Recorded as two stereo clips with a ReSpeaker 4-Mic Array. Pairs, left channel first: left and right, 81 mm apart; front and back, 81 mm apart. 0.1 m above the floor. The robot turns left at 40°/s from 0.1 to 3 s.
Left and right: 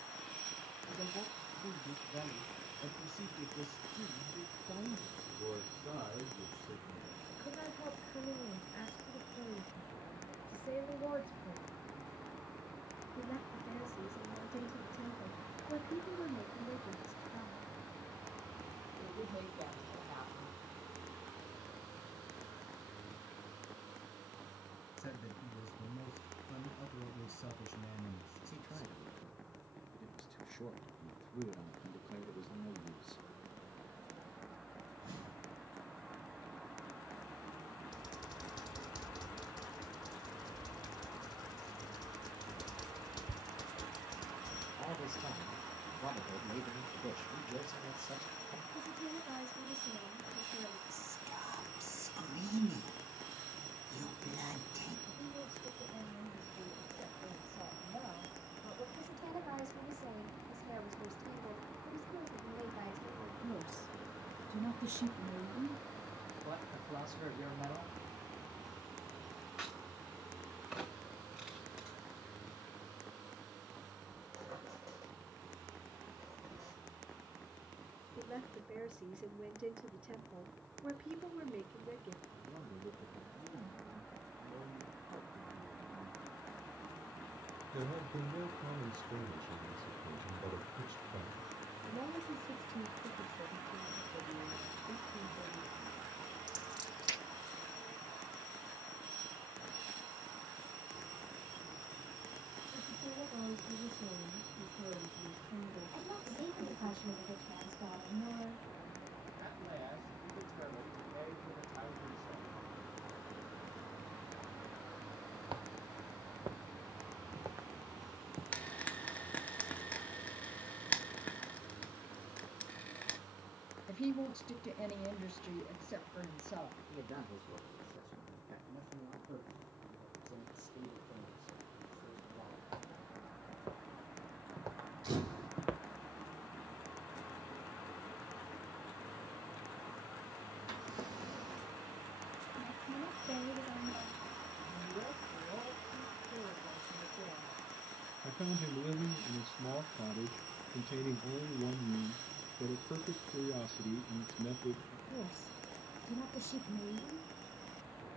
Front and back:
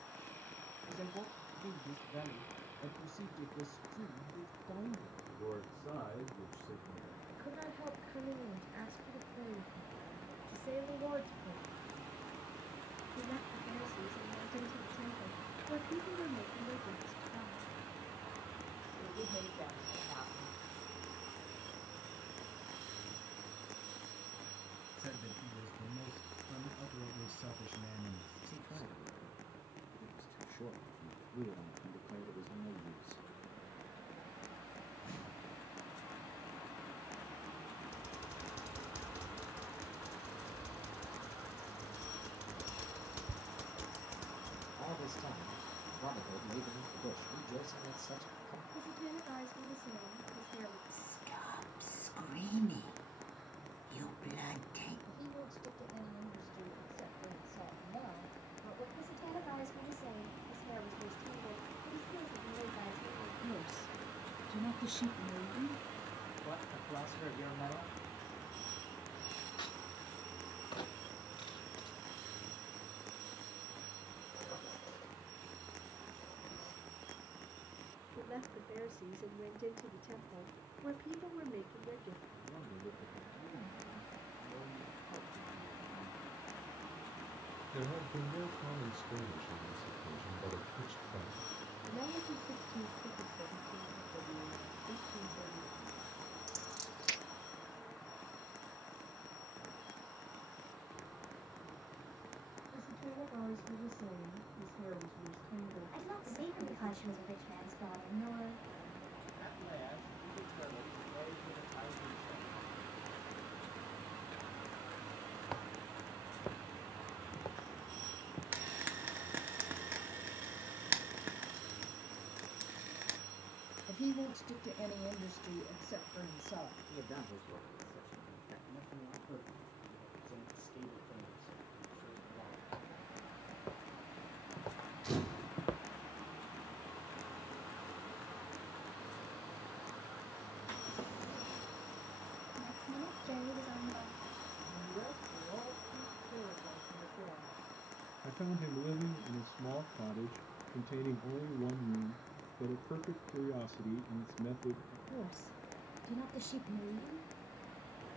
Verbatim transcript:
You can walk through this valley and to see if the stream is fine. Your size would suit me. I could not help coming in to ask for the place, to say the Lord's Prayer. He left the Pharisees and went into the temple, where people were making their gifts to God. David headed down to the house and said that he was the most unutterably selfish man in the city. He tried to lift it, but it was too short. He threw it off and declared it was no use. All this time, Robin Hood lay beneath the bush, rejoicing at such help. His mechanic eyes were the same, but careless. Stop screaming! Your blood takes. Nothing would stick to Aaron in the stew except for himself. Now, what were his mechanic eyes were the same. His hair was worse tangled, but his clothes had been made by a tailor. Nurse, do not the sheep know you? What, the philosopher of your metal? He left the Pharisees and went into the temple, where people were making their gifts. I wondered if it was you, and only partly you, man. There had been no common skirmish on this occasion, but a pitched battle. The night of the sixteenth to the seventeenth of February, eighteen thirty-three. His mechanic eyes were the same. His hair was worse tangled. I do not simply because she was a rich man's daughter, nor... At last, he determined to beg for the time himself. But he won't stick to any industry except for himself. He had done his work successfully. In fact, nothing now hurt him but the same state of things after the first lull. Next minute, Jerry was on the box. And the rest were all too terrified to reply. I found him living in a small cottage containing only one room, but a perfect curiosity in its method. And Nurse, do not the sheep know you?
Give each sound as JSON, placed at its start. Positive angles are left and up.
{"t": 0.9, "sound": "a woman speaking", "azimuth_deg": 90, "distance_m": 2.0}
{"t": 5.3, "sound": "a man speaking", "azimuth_deg": -55, "distance_m": 4.0}
{"t": 7.3, "sound": "a woman speaking", "azimuth_deg": 130, "distance_m": 1.3}
{"t": 13.2, "sound": "a woman speaking", "azimuth_deg": 75, "distance_m": 1.3}
{"t": 19.0, "sound": "a woman speaking", "azimuth_deg": -100, "distance_m": 3.5}
{"t": 25.0, "sound": "a man speaking", "azimuth_deg": 115, "distance_m": 2.0}
{"t": 28.5, "sound": "a man speaking", "azimuth_deg": 10, "distance_m": 1.4}
{"t": 35.0, "sound": "a whoosh", "azimuth_deg": -75, "distance_m": 6.5}
{"t": 37.9, "sound": "typing on a keyboard", "azimuth_deg": 110, "distance_m": 1.2}
{"t": 44.8, "sound": "a man speaking", "azimuth_deg": -15, "distance_m": 2.5}
{"t": 48.7, "sound": "a woman speaking", "azimuth_deg": -65, "distance_m": 1.9}
{"t": 50.9, "sound": "whispering", "azimuth_deg": -60, "distance_m": 1.6}
{"t": 55.1, "sound": "a woman speaking", "azimuth_deg": -35, "distance_m": 3.5}
{"t": 59.0, "sound": "a woman speaking", "azimuth_deg": -55, "distance_m": 4.0}
{"t": 63.4, "sound": "a woman speaking", "azimuth_deg": -100, "distance_m": 1.4}
{"t": 66.5, "sound": "a man speaking", "azimuth_deg": -55, "distance_m": 3.5}
{"t": 69.6, "sound": "a crack", "azimuth_deg": -10, "distance_m": 3.0}
{"t": 74.1, "sound": "a squeak", "azimuth_deg": -40, "distance_m": 4.5}
{"t": 78.2, "sound": "a woman speaking", "azimuth_deg": -145, "distance_m": 1.3}
{"t": 82.3, "sound": "a man speaking", "azimuth_deg": -55, "distance_m": 3.5}
{"t": 87.7, "sound": "a man speaking", "azimuth_deg": -100, "distance_m": 2.5}
{"t": 91.9, "sound": "a woman speaking", "azimuth_deg": -75, "distance_m": 2.0}
{"t": 96.5, "sound": "scissors", "azimuth_deg": -80, "distance_m": 6.0}
{"t": 102.7, "sound": "a woman speaking", "azimuth_deg": -100, "distance_m": 4.0}
{"t": 105.9, "sound": "a woman speaking", "azimuth_deg": -100, "distance_m": 4.5}
{"t": 109.4, "sound": "a man speaking", "azimuth_deg": -50, "distance_m": 5.0}
{"t": 115.5, "sound": "footsteps", "azimuth_deg": -85, "distance_m": 1.2}
{"t": 118.5, "sound": "frying", "azimuth_deg": 140, "distance_m": 0.7}
{"t": 123.9, "sound": "a woman speaking", "azimuth_deg": 15, "distance_m": 1.9}
{"t": 126.9, "sound": "a man speaking", "azimuth_deg": -65, "distance_m": 6.0}
{"t": 128.7, "sound": "a man speaking", "azimuth_deg": -75, "distance_m": 2.5}
{"t": 132.7, "sound": "footsteps", "azimuth_deg": -65, "distance_m": 3.0}
{"t": 135.0, "sound": "a camera shutter", "azimuth_deg": -85, "distance_m": 4.0}
{"t": 140.7, "sound": "a drawer", "azimuth_deg": -60, "distance_m": 2.5}
{"t": 142.6, "sound": "a woman speaking", "azimuth_deg": -130, "distance_m": 1.8}
{"t": 144.7, "sound": "a woman speaking", "azimuth_deg": -45, "distance_m": 4.0}
{"t": 148.2, "sound": "a man speaking", "azimuth_deg": 0, "distance_m": 1.4}
{"t": 155.1, "sound": "a woman speaking", "azimuth_deg": 45, "distance_m": 1.7}